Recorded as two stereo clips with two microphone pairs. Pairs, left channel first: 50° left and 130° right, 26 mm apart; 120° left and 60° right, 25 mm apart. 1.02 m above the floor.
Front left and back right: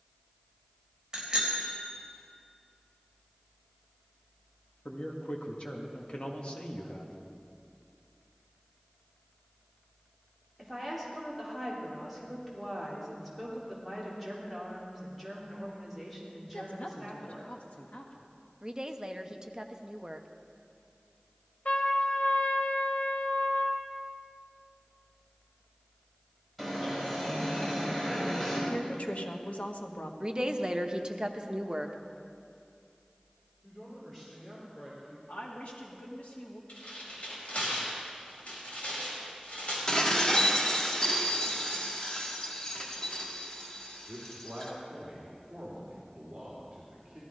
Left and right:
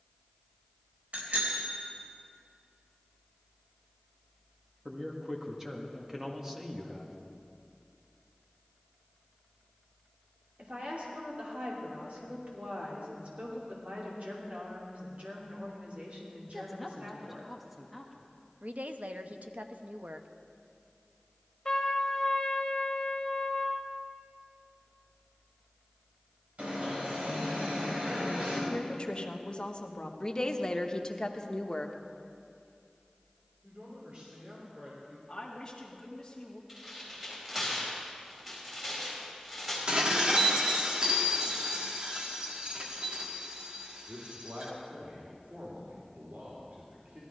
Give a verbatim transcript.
From your quick return, I can almost say you have. If I asked one of the Hive girls, he looked wise and spoke of the might of German arms and German organization and That's German nothing to what it factoids. costs him after all. Three days later, he took up his new work. Here Patricia was also brought. Three days later, he took up his new work. You don't understand, cried the king. I wish to goodness he would. This black pony formerly belonged to the king.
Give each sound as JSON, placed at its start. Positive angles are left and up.
{"t": 1.1, "sound": "a bicycle bell", "azimuth_deg": -70, "distance_m": 3.0}
{"t": 4.8, "sound": "a man speaking", "azimuth_deg": 10, "distance_m": 1.9}
{"t": 10.6, "sound": "a woman speaking", "azimuth_deg": -40, "distance_m": 3.0}
{"t": 16.5, "sound": "a woman speaking", "azimuth_deg": 25, "distance_m": 1.5}
{"t": 18.6, "sound": "a woman speaking", "azimuth_deg": -70, "distance_m": 0.9}
{"t": 21.6, "sound": "a trumpet", "azimuth_deg": 55, "distance_m": 1.7}
{"t": 26.6, "sound": "an alarm", "azimuth_deg": -35, "distance_m": 4.5}
{"t": 28.7, "sound": "a woman speaking", "azimuth_deg": 70, "distance_m": 1.3}
{"t": 30.2, "sound": "a woman speaking", "azimuth_deg": 180, "distance_m": 1.0}
{"t": 33.6, "sound": "a man speaking", "azimuth_deg": -25, "distance_m": 3.0}
{"t": 35.3, "sound": "a woman speaking", "azimuth_deg": 40, "distance_m": 1.8}
{"t": 36.7, "sound": "tearing paper", "azimuth_deg": 15, "distance_m": 4.5}
{"t": 39.9, "sound": "dishes clattering", "azimuth_deg": -10, "distance_m": 1.5}
{"t": 44.1, "sound": "a man speaking", "azimuth_deg": -80, "distance_m": 3.0}